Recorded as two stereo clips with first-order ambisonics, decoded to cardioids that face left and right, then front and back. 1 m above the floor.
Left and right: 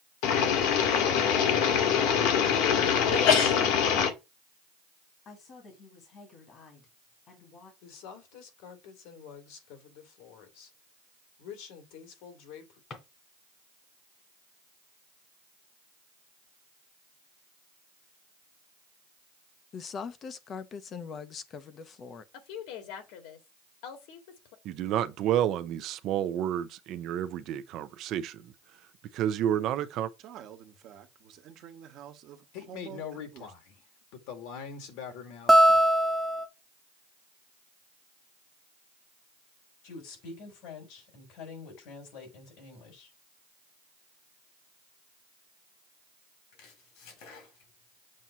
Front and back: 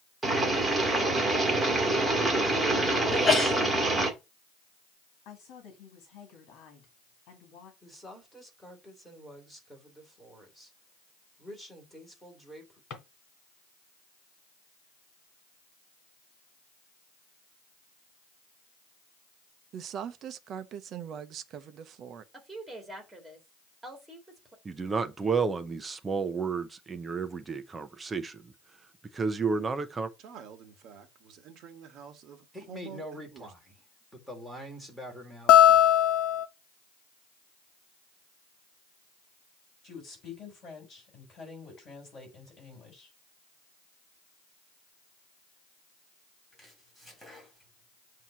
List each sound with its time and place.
0.2 s boiling: 95° left, 1.6 m
3.1 s a sneeze: 80° left, 5.5 m
5.2 s a woman speaking: 35° left, 2 m
7.8 s a woman speaking: 85° left, 2.5 m
12.9 s a drawer: 35° left, 1.9 m
19.7 s a woman speaking: 140° left, 0.6 m
22.3 s a woman speaking: 95° left, 1.9 m
24.6 s a man speaking: 110° right, 0.6 m
30.2 s a man speaking: 135° right, 1.3 m
32.5 s a man speaking: 90° left, 2 m
35.5 s a guitar: straight ahead, 0.7 m
39.8 s a woman speaking: 60° left, 4 m
46.5 s chopping: 85° left, 3 m